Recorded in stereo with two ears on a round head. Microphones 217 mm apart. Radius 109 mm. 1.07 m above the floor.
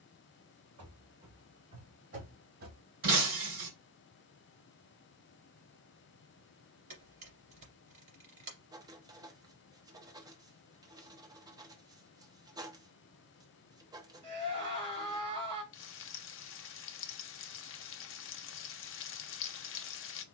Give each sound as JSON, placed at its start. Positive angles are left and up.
{"t": 0.8, "sound": "running footsteps", "side_deg": -20, "distance_m": 3.0}
{"t": 3.0, "sound": "breaking glass", "side_deg": -40, "distance_m": 2.5}
{"t": 6.9, "sound": "a camera shutter", "side_deg": -30, "distance_m": 2.5}
{"t": 8.7, "sound": "writing", "side_deg": -15, "distance_m": 0.8}
{"t": 14.2, "sound": "a scream", "side_deg": -30, "distance_m": 3.0}
{"t": 15.7, "sound": "frying", "side_deg": 55, "distance_m": 0.6}